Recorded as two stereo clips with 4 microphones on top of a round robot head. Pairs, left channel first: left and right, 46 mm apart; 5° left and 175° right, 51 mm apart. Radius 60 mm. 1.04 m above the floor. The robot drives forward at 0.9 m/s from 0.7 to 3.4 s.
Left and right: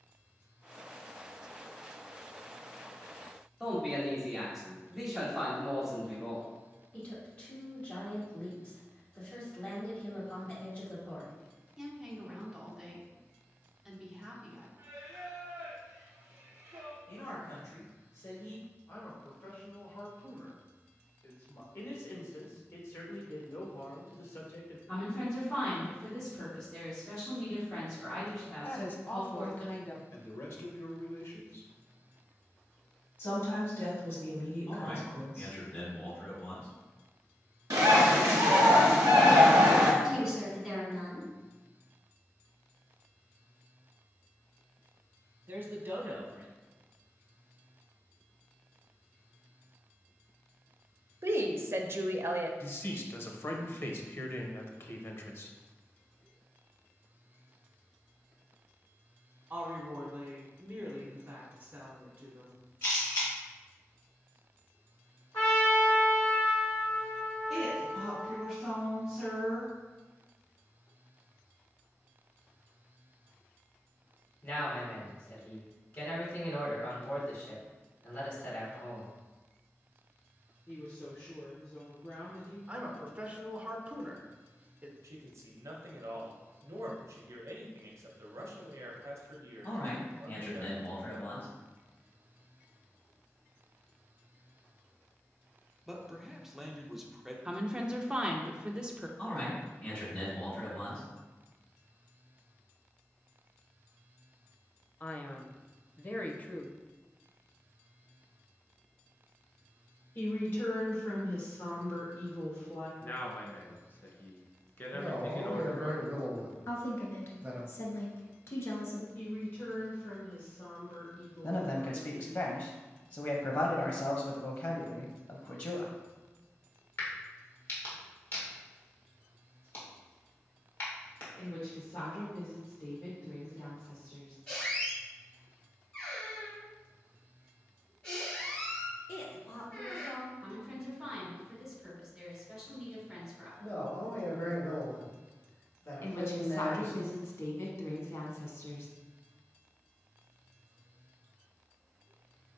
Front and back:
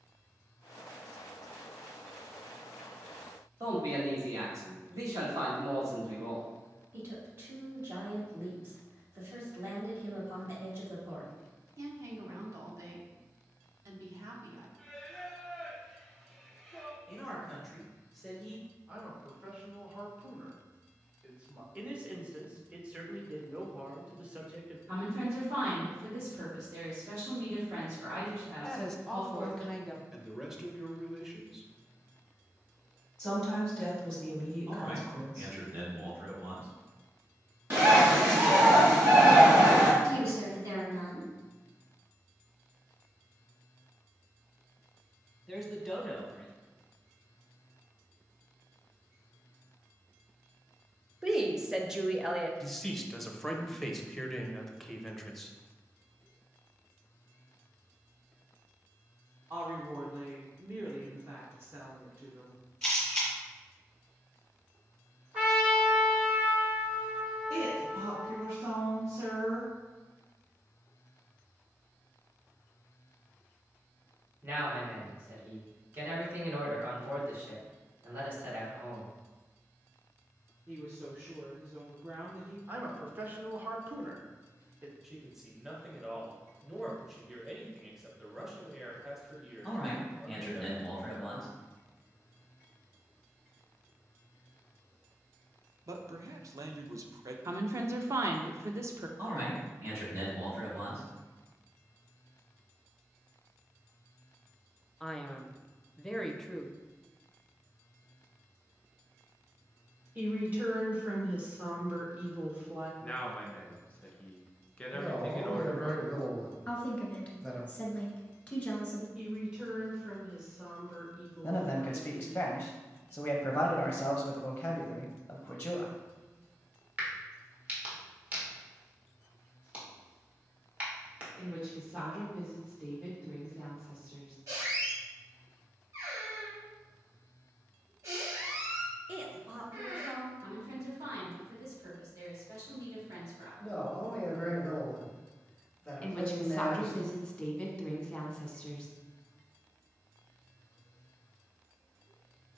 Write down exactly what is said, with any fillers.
Don't be a lazy Axon. We shall find more simply wrong. He took two giant leaps. The first landed him upon the edge of the park. Can't hang around all day and be happy. I... In our country, said he, I'm a professional harpooner. It's my... In this instance, it certainly did no harm to the subject of... Common friends are fine, but for this purpose there is special need of friends, for I do have... That is awful kind of... And the rest of your relations? Sometimes death was the immediate All consequence. Right, answered Ned Walter at once. Do you assert that there are none? There's the dodo print. Please, said Julie Elliott. He ceased as a frightened face peered in at the cave entrance. Our reward lay merely in the fact that Sal went to them. It's a popular song, sir. Now, my men, said he, get everything in order on board the ship, and let us set out home. He was so sure of his own ground that he... I'm a professional harpooner. It... She could see nothing at all, nor could she hear anything except the rush of air past her ears. All right, answered Ned Walter at once. But perhaps Landry was prejudiced. Common friends are fine, but for this purpose... All right, answered Ned Walter at once. I am very true. He returned from his somber, evil flight. Now, my men, said he, get everything yeah, in order. I'll think of it, Venom. Said Link to Johnson. He returned from his somber, evil None of them flight. Could speak Spanish, so we had provided ourselves with the vocabulary of Quechua. In which Cassandra visits David Thring's ancestors. It's a popular song. Common friends are fine, but for this purpose there is special need of friends for... No, only a very little one. That in which Cassandra visits David Thring's ancestors.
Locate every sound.
3.6 s a man speaking: 175° right, 1.2 m
6.9 s a woman speaking: 145° left, 1.5 m
11.8 s a woman speaking: 170° right, 0.8 m
14.8 s singing: 95° right, 0.9 m
17.1 s a man speaking: 100° left, 0.8 m
18.9 s a man speaking: 120° left, 1.3 m
21.7 s a man speaking: 120° left, 0.9 m
24.9 s a woman speaking: 160° left, 1.4 m
28.6 s a woman speaking: 85° left, 0.8 m
30.1 s a man speaking: 105° left, 0.9 m
33.2 s a woman speaking: 95° left, 1.8 m
34.7 s a man speaking: 140° left, 1.1 m
37.7 s a bird: 110° right, 0.6 m
40.0 s a woman speaking: 175° right, 2.0 m
45.5 s a man speaking: 90° right, 1.0 m
51.2 s a woman speaking: 95° right, 0.5 m
52.6 s a man speaking: 90° left, 0.7 m
59.5 s a woman speaking: 135° right, 0.9 m
62.8 s a camera shutter: 85° left, 1.3 m
65.3 s a trumpet: 120° left, 1.7 m
67.5 s a woman speaking: 175° right, 1.5 m
74.4 s a man speaking: 140° left, 1.8 m
80.7 s a woman speaking: 140° left, 0.8 m
82.7 s a man speaking: 140° right, 0.6 m
85.0 s a man speaking: 90° right, 0.6 m
89.6 s a man speaking: 95° left, 1.0 m
95.9 s a man speaking: 175° right, 0.5 m
97.5 s a woman speaking: 155° right, 0.5 m
99.2 s a man speaking: 155° left, 1.9 m
105.0 s a man speaking: 85° left, 0.5 m
110.2 s a woman speaking: 130° left, 1.4 m
113.0 s a man speaking: 65° left, 0.9 m
114.9 s a man speaking: 85° right, 0.7 m
116.7 s a woman speaking: 75° left, 1.3 m
119.2 s a woman speaking: 120° left, 1.2 m
121.4 s a man speaking: 70° left, 0.5 m
127.0 s a crack: 130° left, 1.4 m
131.4 s a woman speaking: 130° left, 1.1 m
134.5 s a squeak: 160° left, 1.6 m
139.1 s a woman speaking: 125° left, 0.5 m
140.4 s a woman speaking: 170° right, 1.9 m
143.6 s a man speaking: 85° left, 1.8 m
146.0 s a woman speaking: 75° left, 0.9 m